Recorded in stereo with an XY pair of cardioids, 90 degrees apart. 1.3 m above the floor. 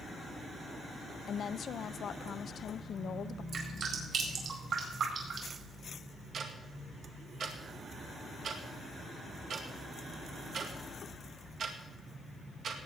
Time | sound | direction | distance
1.3 | a woman speaking | 60° left | 0.6 m
3.5 | dripping | 65° right | 4.5 m
6.3 | ticking | 65° right | 2 m